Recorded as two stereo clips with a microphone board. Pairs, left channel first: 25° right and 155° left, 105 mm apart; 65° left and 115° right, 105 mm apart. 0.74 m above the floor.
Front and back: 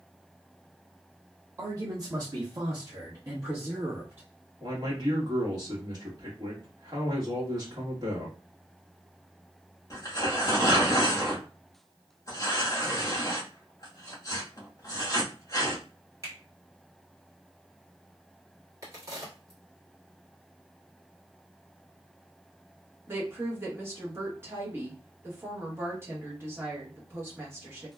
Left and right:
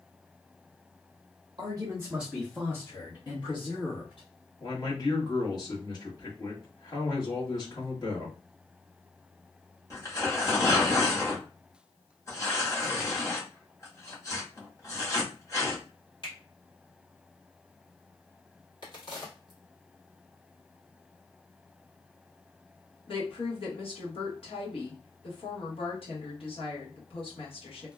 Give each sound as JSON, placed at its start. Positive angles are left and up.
{"t": 1.6, "sound": "a man speaking", "azimuth_deg": -145, "distance_m": 0.9}
{"t": 4.6, "sound": "a man speaking", "azimuth_deg": 115, "distance_m": 1.4}
{"t": 9.9, "sound": "tearing paper", "azimuth_deg": 20, "distance_m": 1.0}
{"t": 16.2, "sound": "a finger snap", "azimuth_deg": 105, "distance_m": 1.7}
{"t": 18.8, "sound": "a crack", "azimuth_deg": 105, "distance_m": 1.5}
{"t": 23.1, "sound": "a woman speaking", "azimuth_deg": 95, "distance_m": 1.2}